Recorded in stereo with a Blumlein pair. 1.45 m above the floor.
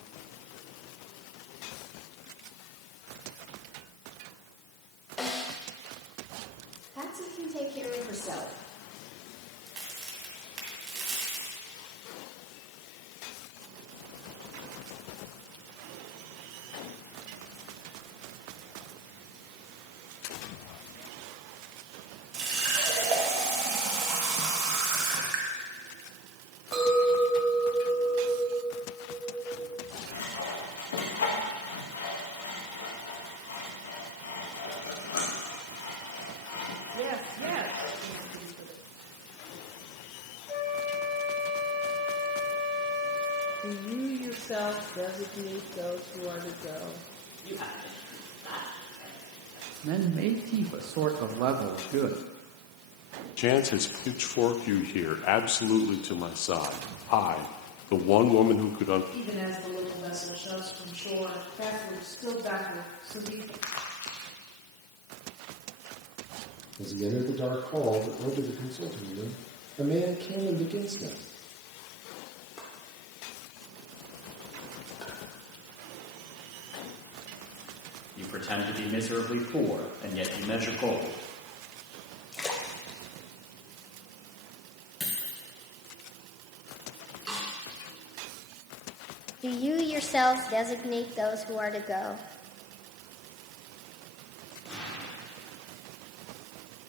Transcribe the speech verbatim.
Patsy can take care of herself. Do you yourself designate those who are to go? You have to. Men may keep a sort of level of good. Chance has pitchforked you here absolutely to my side. I, the one woman who could un- Even as the little vessel shoves from shore, backward, still backward, so deep. As he entered the dark hall that led to the consulting room, a man cannoned against him. You pretend to be miserably poor, and yet you measure gold. Do you yourselves designate those who are to go?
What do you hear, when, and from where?
5.2 s a snare drum: 15° left, 1.0 m
6.9 s a woman speaking: 5° right, 3.5 m
9.7 s a crack: 35° right, 2 m
22.3 s a running tap: 40° right, 1.2 m
26.7 s a clink: 30° right, 2 m
30.1 s sawing: 60° left, 1.4 m
36.9 s a woman speaking: 50° right, 0.6 m
40.5 s a flute: 30° left, 2.5 m
43.6 s a woman speaking: 15° left, 0.7 m
47.4 s a man speaking: 35° left, 3 m
49.8 s a man speaking: 45° right, 0.9 m
53.4 s a man speaking: 45° left, 0.6 m
59.1 s a woman speaking: 30° left, 2.5 m
63.6 s crumpling: 55° left, 0.9 m
66.8 s a man speaking: 15° right, 4.5 m
72.6 s chopping: 15° left, 2.5 m
78.2 s a man speaking: 15° left, 2 m
82.3 s a splash: 15° left, 1.2 m
85.0 s a dropped coin: 15° left, 3.5 m
87.3 s a snare drum: 20° right, 3 m
89.4 s a woman speaking: 10° left, 0.7 m
94.7 s an explosion: straight ahead, 2.5 m